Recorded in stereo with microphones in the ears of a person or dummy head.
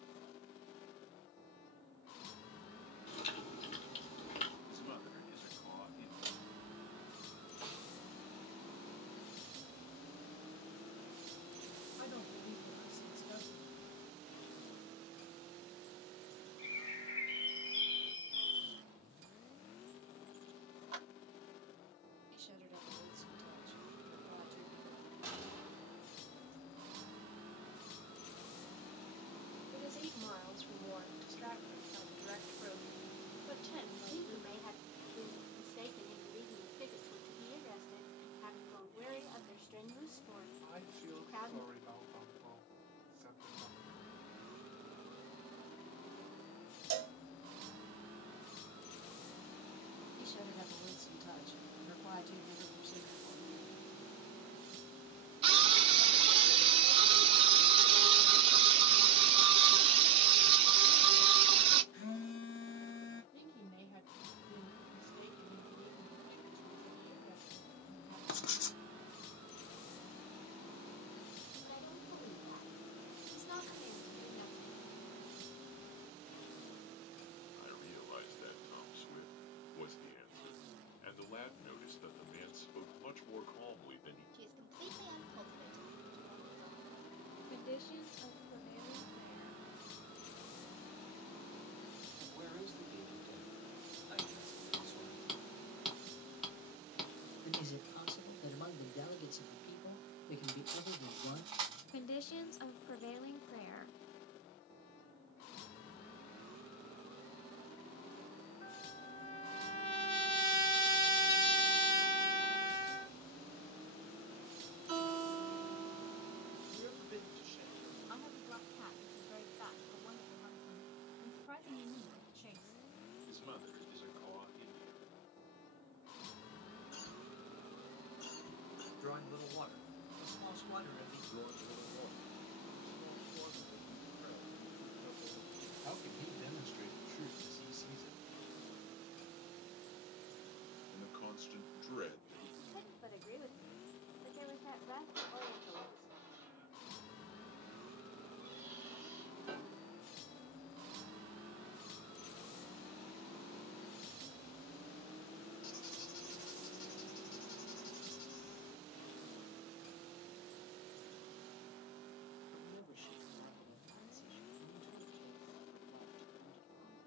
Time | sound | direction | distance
3.1 | chewing | 35° left (ahead or behind) | 1.4 m
4.7 | a man speaking | 65° left (ahead or behind) | 1.0 m
6.2 | a door slam | 25° right (ahead or behind) | 2.5 m
7.6 | a snare drum | 10° right (ahead or behind) | 1.6 m
12.0 | a woman speaking | 70° left (ahead or behind) | 0.9 m
16.6 | a bird | 25° left (ahead or behind) | 1.4 m
20.9 | a clap | 35° right (ahead or behind) | 2 m
22.3 | a woman speaking | 40° right (ahead or behind) | 1.2 m
25.2 | an explosion | 10° right (ahead or behind) | 1.4 m
29.7 | a woman speaking | centre (ahead or behind) | 2.0 m
34.1 | a woman speaking | 5° left (ahead or behind) | 0.6 m
40.6 | a man speaking | 10° right (ahead or behind) | 1.5 m
46.9 | a cowbell | 75° right (ahead or behind) | 0.7 m
50.2 | a woman speaking | 25° left (ahead or behind) | 1.6 m
55.4 | a scream | 35° right (ahead or behind) | 0.7 m
61.9 | a phone buzzing | 70° left (ahead or behind) | 1.2 m
63.3 | a woman speaking | 20° left (ahead or behind) | 1.7 m
68.3 | writing | 70° left (ahead or behind) | 0.7 m
71.6 | a woman speaking | 75° left (ahead or behind) | 1.5 m
77.6 | a man speaking | 50° left (ahead or behind) | 0.7 m
84.3 | a woman speaking | 25° right (ahead or behind) | 0.7 m
87.5 | a woman speaking | 50° left (ahead or behind) | 1.0 m
92.2 | a man speaking | 10° right (ahead or behind) | 2.5 m
94.2 | hammering | centre (ahead or behind) | 1.0 m
97.4 | a man speaking | 55° left (ahead or behind) | 1.1 m
100.4 | cutlery clinking | 25° right (ahead or behind) | 0.8 m
101.9 | a woman speaking | 85° left | 0.6 m
108.6 | a trumpet | 40° left (ahead or behind) | 1.5 m
114.9 | a guitar | 30° right (ahead or behind) | 2.5 m
116.7 | a woman speaking | 40° right (ahead or behind) | 1.4 m
118.1 | a woman speaking | 5° left (ahead or behind) | 0.9 m
123.3 | a man speaking | 20° right (ahead or behind) | 1.9 m
126.9 | a cough | 65° left (ahead or behind) | 0.7 m
129.0 | a man speaking | 85° left | 0.9 m
131.3 | a man speaking | 70° left (ahead or behind) | 0.5 m
135.8 | a man speaking | 20° right (ahead or behind) | 2.5 m
140.9 | a man speaking | 50° left (ahead or behind) | 1.0 m
142.6 | a woman speaking | 25° left (ahead or behind) | 0.7 m
145.1 | a squeak | 10° right (ahead or behind) | 0.8 m
149.5 | a piano | 15° right (ahead or behind) | 1.4 m
155.6 | a squeak | 55° left (ahead or behind) | 1.5 m
162.5 | a woman speaking | 85° left | 1.3 m